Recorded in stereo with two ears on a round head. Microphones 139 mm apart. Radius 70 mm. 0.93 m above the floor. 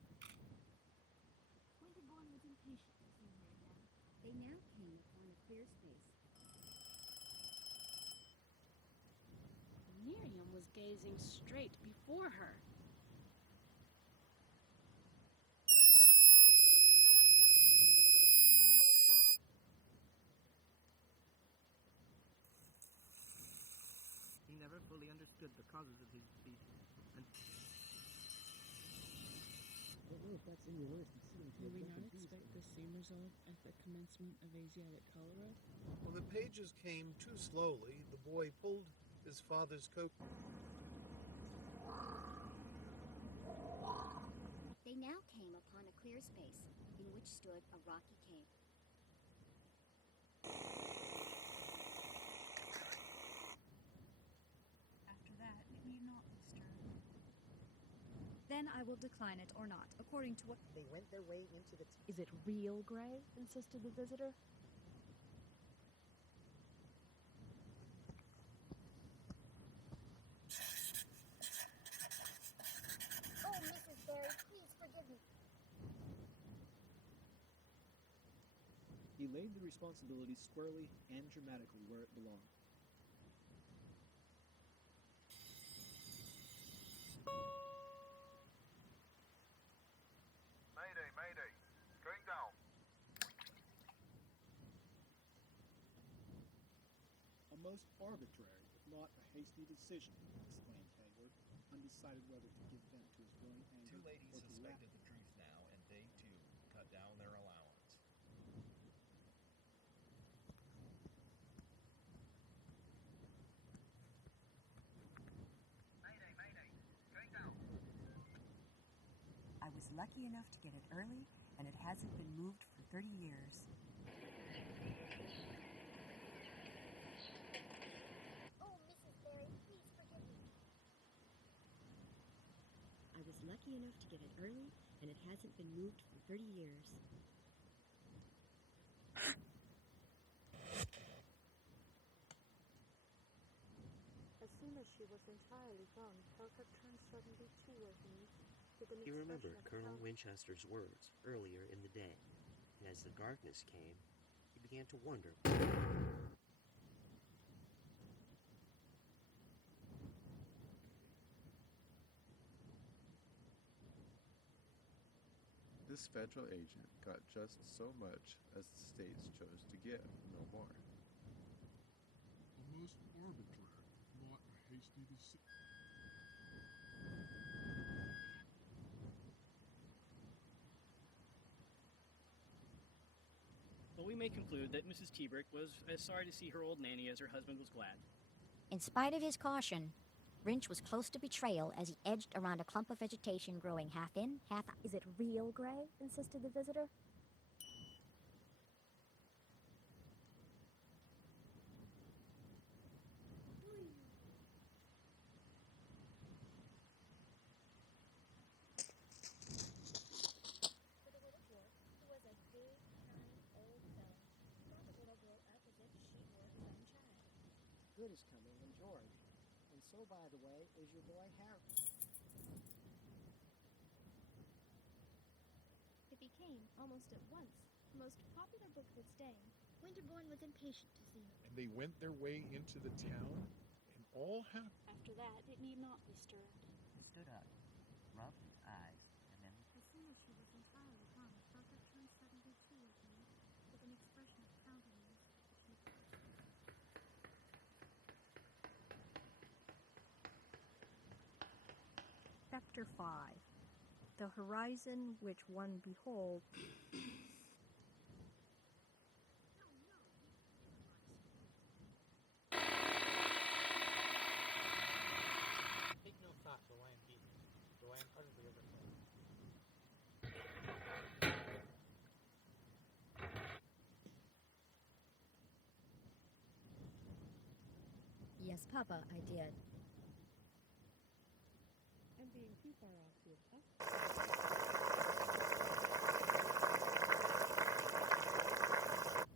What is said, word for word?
Winterborn was impatient to see her again. They now came upon a clear space. Miriam was gazing straight before her. He never fully understood the causes of his defeat. And Did we not expect the same result at the commencement of Asiatic cholera? Well, the pages came too slowly. The boy pulled his father's coat. They now came upon a clear space in which stood a rocky cave. After that, it need not be stirred. Then I will decline it or not, according to what... They went their way into the... Is it real, Gray? Insisted the visitor. Oh, Missus Barry, please forgive me. He laid the responsibility squarely and dramatically where it belonged. Mayday, mayday. Going down. A most arbitrary, if not a hasty decision, exclaimed Hayward, undecided whether to give vent to his growing anger. Two ladies suspected the truth now, and they, too, cut down their allowance. Mayday, mayday. Going down. I was lucky enough to get it early, and it hasn't been moved for thirty years. Oh, Missus Barry, please forgive me. I was lucky enough to get it early, and it hasn't been moved for thirty years. As soon as she was entirely gone, Parker turned suddenly toward me. He remembered Colonel Winchester's words earlier in the day, and as the darkness came, he began to wonder. This federal agent got just so much as the states chose to give, no more. The most arbitrary, not a hasty decision. Well, we may conclude that Missus Tebrick was as sorry to see her old nanny as her husband was glad. In spite of his caution, Wrench was close to betrayal as he edged around a clump of vegetation growing half in, half out. Is it real, Gray? Insisted the visitor. Good is coming, and George. And so, by the way, is your boy Harry. It became, almost at once, the most popular book of its day. Winterborn was impatient to see her. And they went their way into the town, and all happened. After that, it need not be stirred. He stood up, rubbed his eyes, and then... As soon as she was entirely gone, Parker turned suddenly toward me with an expression of countenance which he... Chapter five. The Horizon Which One Beholds. Take no thought for why I'm beaten, for why I'm utterly overthrown. Yes, Papa, I did. I'm being too far off here, huh?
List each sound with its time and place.
0.2 s a camera shutter: 75° right (ahead or behind)
1.8 s a woman speaking: centre (ahead or behind)
4.2 s a woman speaking: 85° right
6.3 s a phone ringing: 55° left (ahead or behind)
9.9 s a woman speaking: 75° left (ahead or behind)
15.7 s a scream: 25° right (ahead or behind)
22.4 s a running tap: 20° right (ahead or behind)
24.5 s a man speaking: 10° right (ahead or behind)
27.3 s a bell: 45° left (ahead or behind)
30.1 s a man speaking: 75° right (ahead or behind)
31.6 s a woman speaking: 45° right (ahead or behind)
36.0 s a man speaking: 65° right (ahead or behind)
40.2 s laughter: 15° right (ahead or behind)
44.9 s a woman speaking: 60° left (ahead or behind)
50.4 s sawing: 20° right (ahead or behind)
52.6 s a camera shutter: 20° right (ahead or behind)
55.1 s a woman speaking: 65° left (ahead or behind)
58.5 s a woman speaking: 50° left (ahead or behind)
60.6 s a man speaking: 25° left (ahead or behind)
62.1 s a woman speaking: 5° right (ahead or behind)
67.7 s footsteps: 50° left (ahead or behind); by 70.4 s 10° right (ahead or behind)
70.5 s writing: 75° right (ahead or behind)
73.4 s a woman speaking: 25° right (ahead or behind)
79.2 s a man speaking: 50° right (ahead or behind)
85.3 s a bell: 40° right (ahead or behind)
87.3 s a guitar: 10° left (ahead or behind)
90.8 s a man speaking: centre (ahead or behind)
93.2 s a splash: 60° left (ahead or behind)
97.5 s a man speaking: 50° right (ahead or behind)
103.8 s a man speaking: 60° right (ahead or behind)
110.1 s footsteps: 35° left (ahead or behind); by 115.9 s 80° left
116.0 s a man speaking: 85° left
119.6 s a woman speaking: 20° left (ahead or behind)
124.1 s a bird: 5° left (ahead or behind)
128.6 s a woman speaking: 30° left (ahead or behind)
133.1 s a woman speaking: 45° right (ahead or behind)
139.2 s a gasp: 15° right (ahead or behind)
140.5 s a whoosh: 50° right (ahead or behind)
142.3 s chopping: 40° left (ahead or behind)
144.4 s a woman speaking: 20° right (ahead or behind)
149.1 s a man speaking: 60° left (ahead or behind)
155.4 s an explosion: 55° left (ahead or behind)
160.8 s an explosion: 70° right (ahead or behind)
165.9 s a man speaking: 60° left (ahead or behind)
172.6 s a man speaking: 75° left (ahead or behind)
175.5 s a flute: 55° left (ahead or behind)
184.0 s a man speaking: 60° left (ahead or behind)
188.7 s a woman speaking: centre (ahead or behind)
194.8 s a woman speaking: 15° right (ahead or behind)
197.6 s a bell: 45° left (ahead or behind)
203.6 s a child speaking: 75° right (ahead or behind)
208.8 s running footsteps: 50° left (ahead or behind); by 210.8 s 30° left (ahead or behind)
211.1 s a woman speaking: 50° left (ahead or behind)
218.0 s a man speaking: 30° left (ahead or behind)
221.7 s keys jangling: 75° left (ahead or behind)
226.1 s a woman speaking: 45° left (ahead or behind)
229.8 s a woman speaking: 5° right (ahead or behind)
231.4 s a man speaking: 45° right (ahead or behind)
234.9 s a woman speaking: 40° right (ahead or behind)
236.9 s a man speaking: 10° left (ahead or behind)
239.7 s a woman speaking: 15° left (ahead or behind)
245.9 s running footsteps: 75° right (ahead or behind); by 252.4 s 55° right (ahead or behind)
252.5 s a woman speaking: 15° left (ahead or behind)
256.5 s throat clearing: 50° left (ahead or behind)
259.6 s a woman speaking: 80° right
262.5 s sawing: 10° left (ahead or behind)
266.0 s a man speaking: 35° left (ahead or behind)
267.9 s a thud: 85° right
270.2 s a cupboard door: 10° right (ahead or behind)
274.1 s a snare drum: 85° right
278.4 s a woman speaking: 50° left (ahead or behind)
282.2 s a woman speaking: 45° right (ahead or behind)
283.8 s boiling: 20° right (ahead or behind)